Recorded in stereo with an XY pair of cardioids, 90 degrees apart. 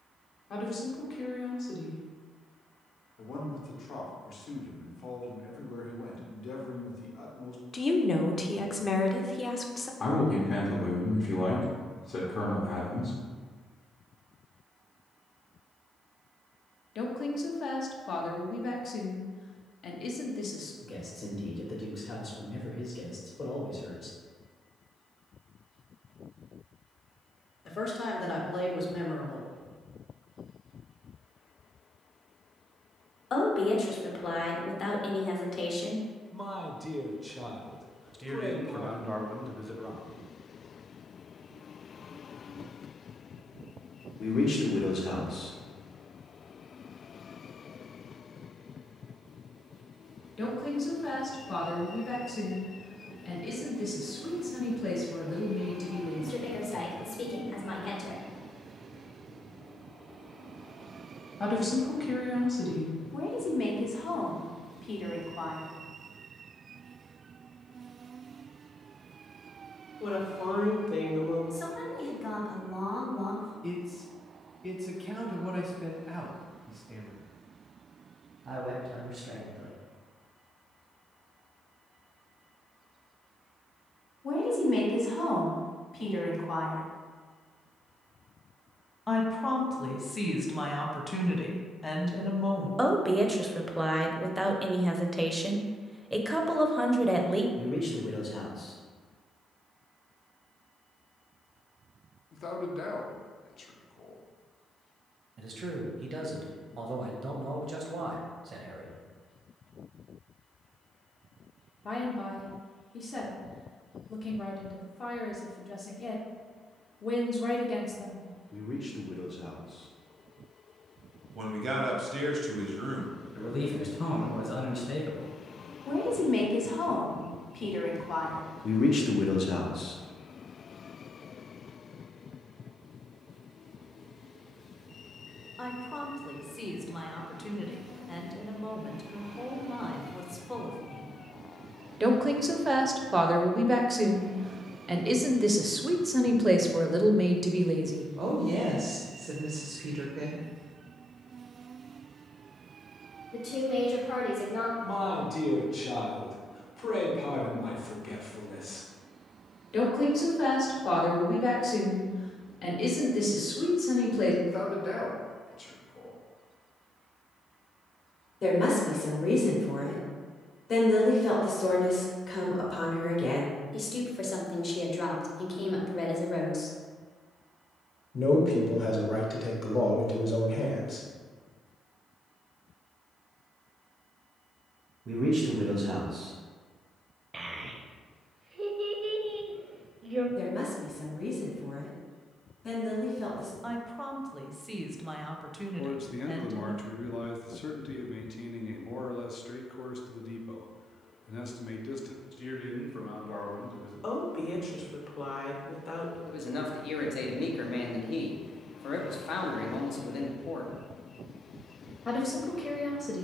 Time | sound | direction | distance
0.5 | a woman speaking | 65° left | 1.2 m
3.2 | a man speaking | 70° left | 1.0 m
7.7 | a woman speaking | 35° left | 0.6 m
10.0 | a man speaking | 55° left | 0.9 m
16.9 | a woman speaking | 65° left | 0.7 m
20.8 | a man speaking | 55° left | 1.0 m
27.6 | a man speaking | 55° left | 0.9 m
33.3 | a woman speaking | 60° left | 1.0 m
36.3 | a man speaking | straight ahead | 0.6 m
38.1 | a man speaking | 5° right | 0.7 m
44.2 | a man speaking | 60° left | 1.0 m
50.4 | a woman speaking | 40° left | 1.3 m
56.2 | a woman speaking | 60° left | 1.2 m
61.4 | a woman speaking | 35° left | 0.9 m
63.1 | a woman speaking | 60° left | 1.0 m
70.0 | a woman speaking | 60° left | 1.1 m
71.5 | a woman speaking | 50° left | 1.3 m
73.6 | a man speaking | 5° right | 0.7 m
78.5 | a man speaking | 65° right | 1.0 m
84.2 | a woman speaking | 70° left | 1.2 m
89.1 | a woman speaking | 25° left | 0.9 m
92.8 | a woman speaking | 10° right | 0.6 m
97.6 | a man speaking | 40° left | 0.8 m
102.3 | a man speaking | 60° left | 0.7 m
105.4 | a man speaking | 60° right | 0.9 m
111.8 | a woman speaking | 45° left | 0.7 m
118.5 | a man speaking | 35° left | 0.6 m
121.3 | a man speaking | 55° right | 0.9 m
123.3 | a man speaking | 45° left | 1.4 m
125.8 | a woman speaking | 55° left | 1.0 m
128.6 | a man speaking | 60° left | 0.6 m
135.6 | a woman speaking | 20° left | 0.6 m
142.0 | a woman speaking | 25° right | 0.6 m
148.2 | a woman speaking | 65° right | 0.8 m
153.3 | a woman speaking | 55° left | 1.1 m
154.8 | a man speaking | 65° left | 1.1 m
159.7 | a woman speaking | 65° left | 1.1 m
164.4 | a man speaking | 45° left | 0.8 m
168.4 | a woman speaking | 50° left | 1.0 m
173.7 | a woman speaking | 50° left | 1.0 m
178.1 | a man speaking | 60° left | 1.2 m
185.1 | a man speaking | 65° right | 1.0 m
187.3 | a child speaking | 35° right | 0.7 m
190.4 | a woman speaking | 45° left | 1.4 m
193.6 | a woman speaking | 10° right | 0.7 m
195.8 | a man speaking | 55° left | 0.5 m
202.3 | a man speaking | 70° left | 1.2 m
204.0 | a woman speaking | 60° left | 1.1 m
206.3 | a man speaking | 70° left | 0.7 m
212.1 | a woman speaking | 30° left | 0.8 m